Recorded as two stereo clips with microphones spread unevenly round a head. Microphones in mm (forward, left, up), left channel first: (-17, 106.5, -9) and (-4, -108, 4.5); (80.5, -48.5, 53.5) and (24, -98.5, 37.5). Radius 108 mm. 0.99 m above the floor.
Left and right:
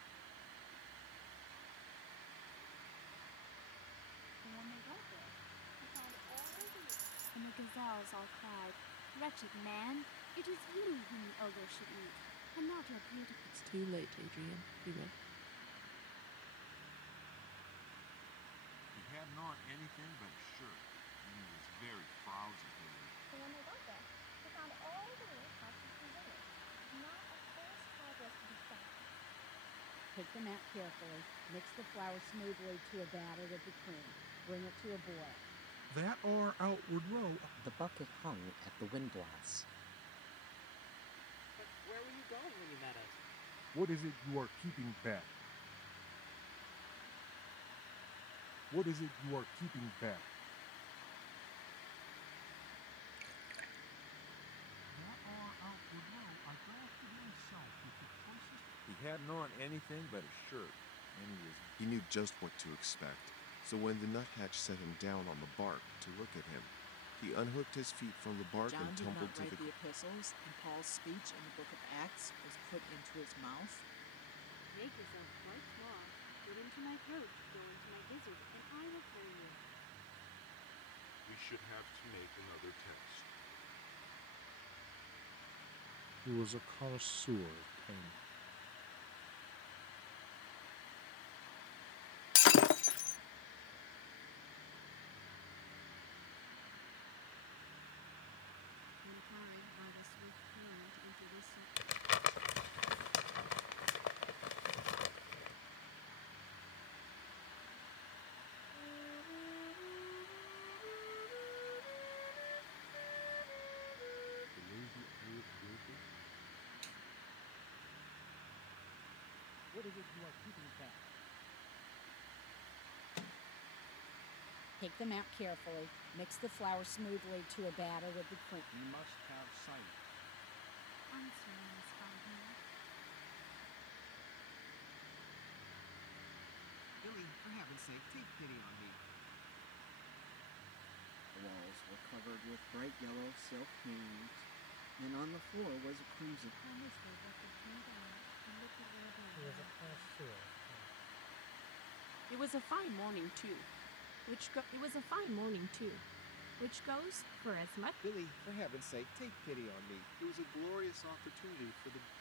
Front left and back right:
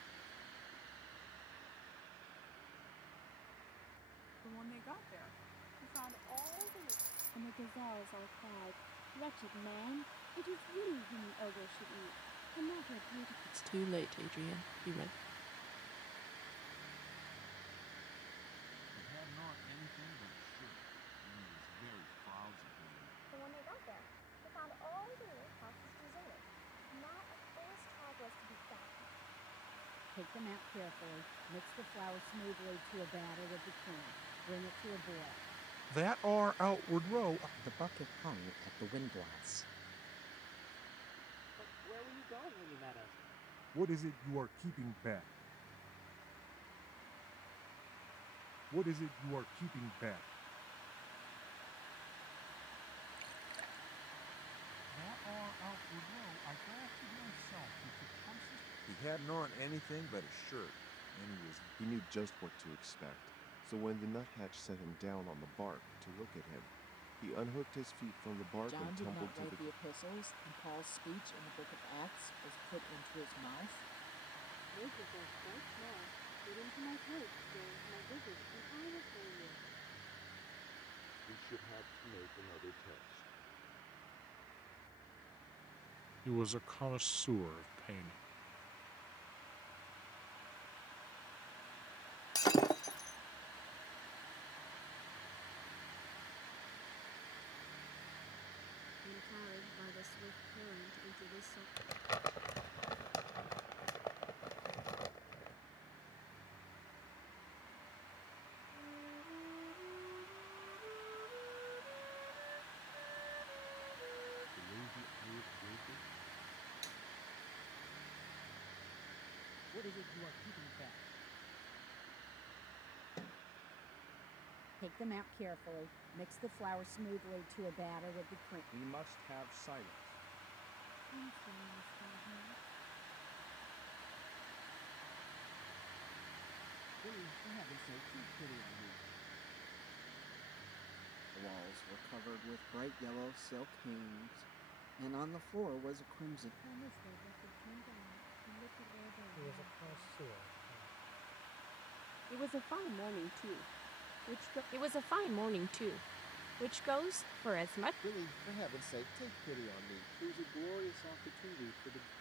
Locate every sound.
4.4 s a woman speaking: 15° right; by 7.0 s 30° right
6.0 s a dropped coin: 60° right
7.3 s a woman speaking: 85° left
13.4 s a woman speaking: 90° right
18.9 s a man speaking: straight behind
23.3 s a woman speaking: 10° right
30.2 s a woman speaking: 175° right
35.9 s a man speaking: 70° right
37.6 s a man speaking: 160° right
41.6 s a man speaking: 145° left
43.7 s a man speaking: 170° right
48.7 s a man speaking: 155° left
53.2 s dripping: 130° right
54.9 s a man speaking: 75° right
58.9 s a man speaking: 35° left
61.8 s a man speaking: 135° left
68.7 s a woman speaking: 70° left
74.7 s a woman speaking: 110° left
81.3 s a man speaking: 95° left
86.2 s a man speaking: 120° right
92.3 s breaking glass: 70° left
99.0 s a woman speaking: 95° right
101.8 s crumpling: 70° left
108.7 s a flute: 160° left
114.6 s a man speaking: 45° left
116.8 s a snare drum: 95° right
119.7 s a man speaking: 10° left
123.2 s a microwave: 105° left
124.8 s a woman speaking: 160° left
128.7 s a man speaking: 90° right
131.1 s a woman speaking: 95° left
137.0 s a man speaking: 100° left
141.3 s a man speaking: 125° right
146.6 s a woman speaking: 60° left
149.3 s a man speaking: 20° left
152.3 s a woman speaking: 115° left
154.7 s a woman speaking: 65° right
158.0 s a man speaking: 50° left
160.2 s a man speaking: 75° left